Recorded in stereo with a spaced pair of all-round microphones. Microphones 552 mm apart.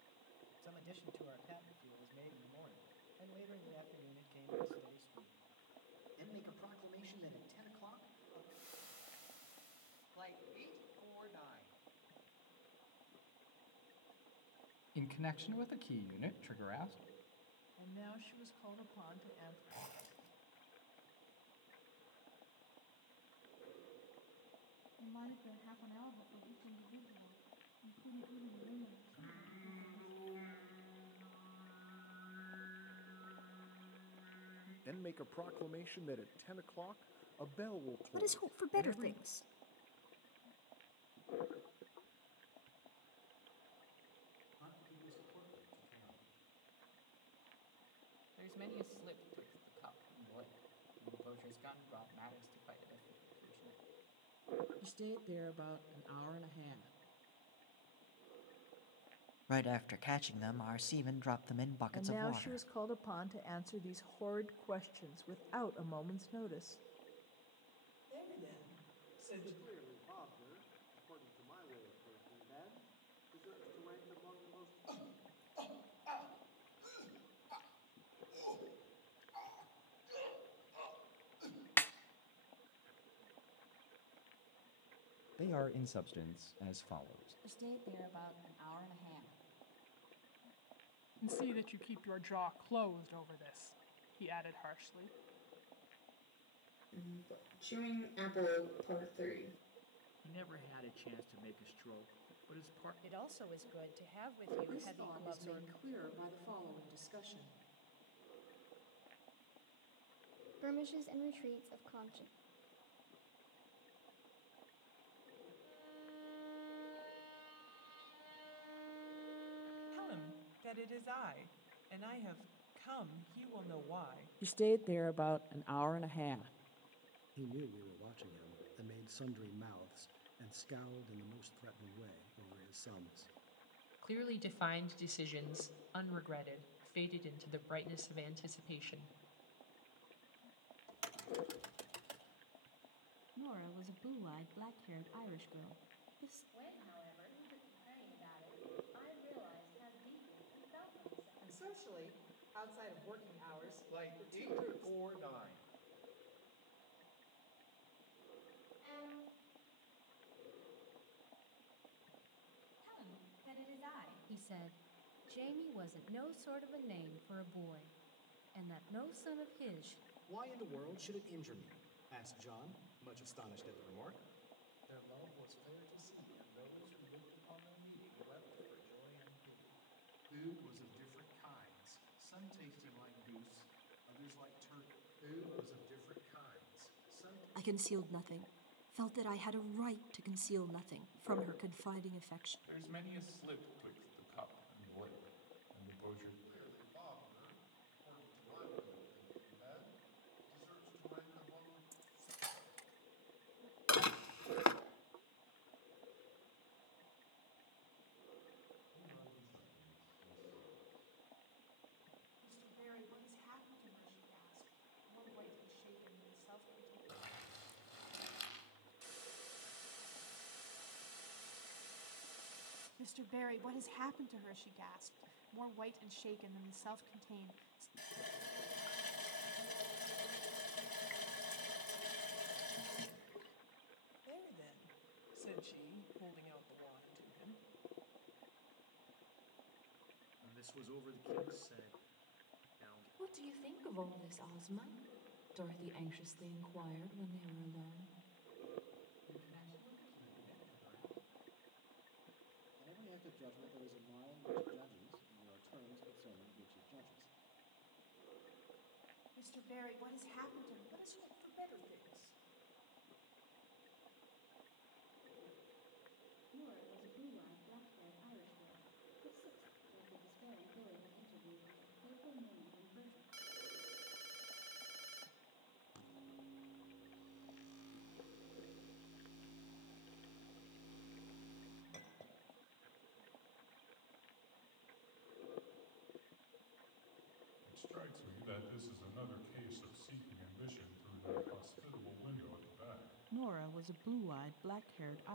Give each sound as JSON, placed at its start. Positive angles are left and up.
{"t": 0.6, "sound": "a man speaking", "side_deg": -65, "distance_m": 1.9}
{"t": 6.2, "sound": "a man speaking", "side_deg": -35, "distance_m": 4.0}
{"t": 8.5, "sound": "frying", "side_deg": 70, "distance_m": 7.5}
{"t": 10.2, "sound": "a woman speaking", "side_deg": 50, "distance_m": 3.5}
{"t": 14.9, "sound": "a man speaking", "side_deg": 55, "distance_m": 1.1}
{"t": 17.8, "sound": "a woman speaking", "side_deg": 45, "distance_m": 2.0}
{"t": 19.7, "sound": "a zipper", "side_deg": -40, "distance_m": 1.9}
{"t": 25.0, "sound": "a woman speaking", "side_deg": 40, "distance_m": 2.5}
{"t": 29.1, "sound": "singing", "side_deg": 25, "distance_m": 7.0}
{"t": 34.9, "sound": "a man speaking", "side_deg": 5, "distance_m": 0.7}
{"t": 38.1, "sound": "a woman speaking", "side_deg": 35, "distance_m": 0.5}
{"t": 44.6, "sound": "a man speaking", "side_deg": 40, "distance_m": 5.0}
{"t": 48.4, "sound": "a man speaking", "side_deg": -70, "distance_m": 2.5}
{"t": 54.8, "sound": "a woman speaking", "side_deg": -25, "distance_m": 1.4}
{"t": 59.5, "sound": "a man speaking", "side_deg": 55, "distance_m": 0.6}
{"t": 61.9, "sound": "a woman speaking", "side_deg": 5, "distance_m": 0.8}
{"t": 68.1, "sound": "a woman speaking", "side_deg": 90, "distance_m": 8.0}
{"t": 69.6, "sound": "a man speaking", "side_deg": 5, "distance_m": 4.0}
{"t": 74.9, "sound": "a shout", "side_deg": 55, "distance_m": 4.5}
{"t": 81.8, "sound": "a snare drum", "side_deg": 5, "distance_m": 0.6}
{"t": 85.4, "sound": "a man speaking", "side_deg": 60, "distance_m": 0.5}
{"t": 87.4, "sound": "a woman speaking", "side_deg": -45, "distance_m": 2.5}
{"t": 91.2, "sound": "a woman speaking", "side_deg": 50, "distance_m": 0.6}
{"t": 96.9, "sound": "chewing", "side_deg": 20, "distance_m": 0.8}
{"t": 100.2, "sound": "a man speaking", "side_deg": 25, "distance_m": 1.5}
{"t": 103.0, "sound": "a woman speaking", "side_deg": -60, "distance_m": 1.0}
{"t": 104.6, "sound": "a woman speaking", "side_deg": -25, "distance_m": 4.0}
{"t": 110.6, "sound": "a woman speaking", "side_deg": -60, "distance_m": 0.9}
{"t": 115.6, "sound": "a violin", "side_deg": -55, "distance_m": 3.5}
{"t": 119.9, "sound": "a woman speaking", "side_deg": -65, "distance_m": 1.5}
{"t": 124.4, "sound": "a woman speaking", "side_deg": 5, "distance_m": 0.6}
{"t": 127.4, "sound": "a man speaking", "side_deg": -25, "distance_m": 1.1}
{"t": 134.0, "sound": "a woman speaking", "side_deg": 60, "distance_m": 1.4}
{"t": 140.9, "sound": "a crack", "side_deg": -75, "distance_m": 3.0}
{"t": 143.4, "sound": "a woman speaking", "side_deg": -35, "distance_m": 1.1}
{"t": 146.5, "sound": "a woman speaking", "side_deg": 70, "distance_m": 3.5}
{"t": 151.4, "sound": "a woman speaking", "side_deg": -5, "distance_m": 5.5}
{"t": 153.9, "sound": "a woman speaking", "side_deg": -85, "distance_m": 3.5}
{"t": 158.8, "sound": "a violin", "side_deg": 65, "distance_m": 7.5}
{"t": 162.8, "sound": "a woman speaking", "side_deg": 50, "distance_m": 6.5}
{"t": 164.3, "sound": "a woman speaking", "side_deg": -55, "distance_m": 1.3}
{"t": 170.3, "sound": "a man speaking", "side_deg": 0, "distance_m": 5.0}
{"t": 174.9, "sound": "a man speaking", "side_deg": 75, "distance_m": 4.5}
{"t": 180.3, "sound": "a man speaking", "side_deg": -40, "distance_m": 4.5}
{"t": 185.2, "sound": "a man speaking", "side_deg": -20, "distance_m": 6.0}
{"t": 187.6, "sound": "a woman speaking", "side_deg": -35, "distance_m": 0.8}
{"t": 192.7, "sound": "a man speaking", "side_deg": 80, "distance_m": 3.5}
{"t": 196.4, "sound": "a man speaking", "side_deg": 60, "distance_m": 9.5}
{"t": 201.9, "sound": "cutlery clinking", "side_deg": -60, "distance_m": 2.5}
{"t": 203.9, "sound": "dishes clattering", "side_deg": 30, "distance_m": 0.7}
{"t": 208.9, "sound": "a man speaking", "side_deg": 35, "distance_m": 6.5}
{"t": 212.4, "sound": "a woman speaking", "side_deg": -35, "distance_m": 8.0}
{"t": 217.1, "sound": "crumpling", "side_deg": 65, "distance_m": 9.0}
{"t": 219.0, "sound": "a hiss", "side_deg": -75, "distance_m": 4.0}
{"t": 223.0, "sound": "a woman speaking", "side_deg": -45, "distance_m": 0.7}
{"t": 228.0, "sound": "a running tap", "side_deg": 40, "distance_m": 1.1}
{"t": 234.3, "sound": "a woman speaking", "side_deg": 70, "distance_m": 1.6}
{"t": 240.4, "sound": "a man speaking", "side_deg": -25, "distance_m": 2.0}
{"t": 243.2, "sound": "a woman speaking", "side_deg": 0, "distance_m": 5.0}
{"t": 249.3, "sound": "a man speaking", "side_deg": 85, "distance_m": 5.5}
{"t": 252.8, "sound": "a man speaking", "side_deg": -10, "distance_m": 3.0}
{"t": 259.4, "sound": "a woman speaking", "side_deg": 65, "distance_m": 4.0}
{"t": 260.9, "sound": "a woman speaking", "side_deg": 75, "distance_m": 4.0}
{"t": 266.5, "sound": "a woman speaking", "side_deg": -25, "distance_m": 5.0}
{"t": 273.3, "sound": "a ringtone", "side_deg": -60, "distance_m": 2.0}
{"t": 275.9, "sound": "a microwave", "side_deg": 30, "distance_m": 4.0}
{"t": 281.9, "sound": "a clink", "side_deg": 15, "distance_m": 4.5}
{"t": 287.6, "sound": "a man speaking", "side_deg": 75, "distance_m": 8.0}
{"t": 293.3, "sound": "a woman speaking", "side_deg": -40, "distance_m": 0.6}